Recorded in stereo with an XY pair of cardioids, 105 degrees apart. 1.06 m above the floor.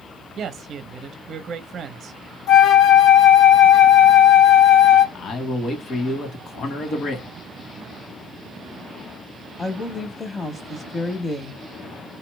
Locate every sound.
0.4 s a man speaking: 60° right, 0.6 m
2.5 s a flute: 65° left, 0.9 m
5.2 s a man speaking: 65° left, 1.1 m
9.6 s a woman speaking: 25° left, 0.8 m